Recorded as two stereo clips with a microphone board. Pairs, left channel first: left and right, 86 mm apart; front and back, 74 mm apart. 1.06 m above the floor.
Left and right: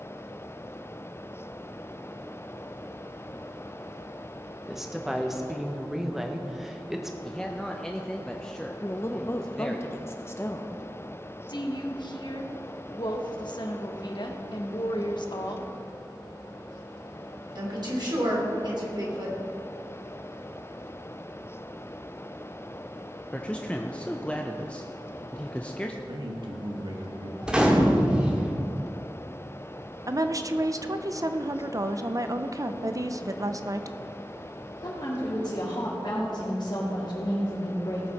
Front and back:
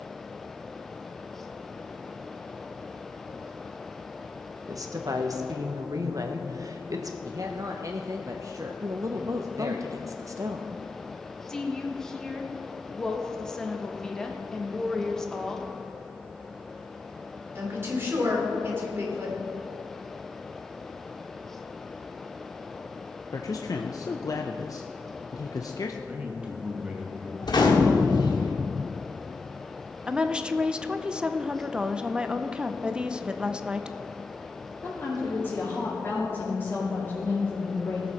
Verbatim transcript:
This device being the relay, it's... Yeah, not anything but sure. And the little boat bumped against the stone. Do you hear, Wolf, the son of Ovida, and warriors all? Don't be too sure, answered Bigfoot. Sir Tristram was so glad of this, that he could scarcely breathe. I managed to raise twenty-seven hundred dollars on my own account by the use of it last night. Sometimes we would see a hawk balancing himself on his wings in the break.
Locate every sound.
4.7 s a woman speaking: 175° right, 1.1 m
7.2 s a man speaking: 170° left, 0.6 m
8.8 s a woman speaking: 145° left, 0.5 m
11.5 s a woman speaking: 80° left, 1.2 m
17.6 s a woman speaking: 125° right, 3 m
23.3 s a man speaking: 15° left, 0.6 m
26.1 s a man speaking: 110° right, 1.6 m
27.4 s a gunshot: 10° right, 1.5 m
30.1 s a woman speaking: 110° right, 0.5 m
34.8 s a woman speaking: 55° left, 3.5 m